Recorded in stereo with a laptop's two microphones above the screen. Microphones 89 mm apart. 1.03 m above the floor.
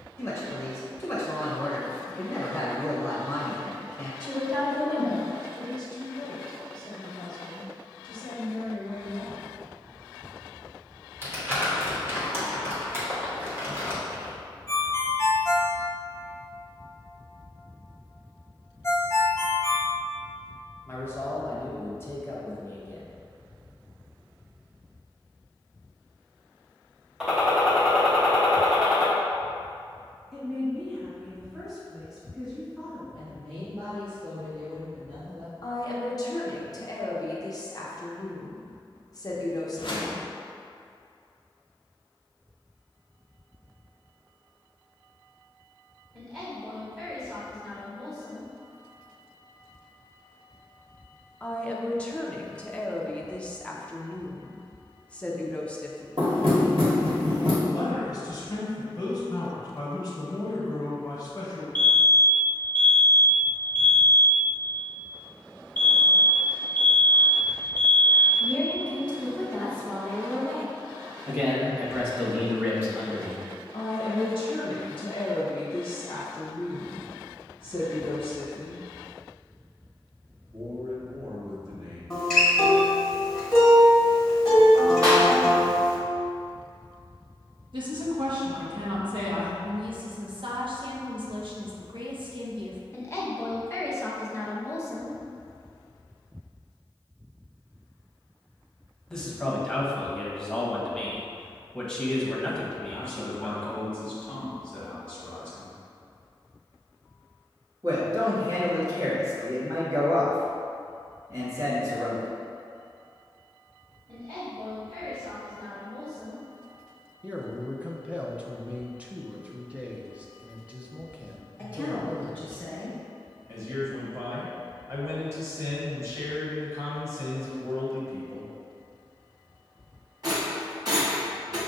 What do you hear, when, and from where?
0.2 s a woman speaking: 25° left (ahead or behind), 0.9 m
4.2 s a woman speaking: 40° right (ahead or behind), 1.9 m
5.6 s a woman speaking: 50° left (ahead or behind), 1.0 m
11.2 s crumpling: 25° right (ahead or behind), 0.8 m
14.7 s a ringtone: 25° left (ahead or behind), 0.8 m
20.9 s a man speaking: 25° left (ahead or behind), 0.6 m
27.2 s a gunshot: 5° right (ahead or behind), 0.7 m
30.3 s a woman speaking: 15° right (ahead or behind), 1.5 m
33.1 s a woman speaking: 65° right (ahead or behind), 1.4 m
35.6 s a woman speaking: 45° left (ahead or behind), 0.8 m
39.8 s a whoosh: 65° left (ahead or behind), 0.6 m
46.1 s a woman speaking: 35° right (ahead or behind), 1.3 m
51.4 s a woman speaking: 15° left (ahead or behind), 0.6 m
56.2 s knocking: 85° right, 1.4 m
57.6 s a man speaking: 45° left (ahead or behind), 1.1 m
61.8 s a fire alarm: 20° left (ahead or behind), 1.2 m
68.4 s a woman speaking: 10° left (ahead or behind), 0.7 m
71.3 s a man speaking: 25° right (ahead or behind), 1.4 m
73.7 s a woman speaking: 60° left (ahead or behind), 1.1 m
80.5 s a man speaking: 55° right (ahead or behind), 1.6 m
82.1 s a guitar: 5° left (ahead or behind), 1.2 m
85.0 s a clap: 40° right (ahead or behind), 1.2 m
87.7 s a woman speaking: 60° right (ahead or behind), 1.0 m
89.6 s a woman speaking: 65° right (ahead or behind), 0.5 m
92.9 s a woman speaking: 30° left (ahead or behind), 0.6 m
99.1 s a man speaking: 10° left (ahead or behind), 1.0 m
102.8 s a man speaking: 15° left (ahead or behind), 1.3 m
107.8 s a man speaking: 40° right (ahead or behind), 1.1 m
114.1 s a woman speaking: 80° right, 1.7 m
117.2 s a man speaking: 15° right (ahead or behind), 0.6 m
121.6 s a woman speaking: 20° left (ahead or behind), 1.1 m
123.5 s a man speaking: 30° right (ahead or behind), 1.0 m
130.2 s a rattle: 50° right (ahead or behind), 1.8 m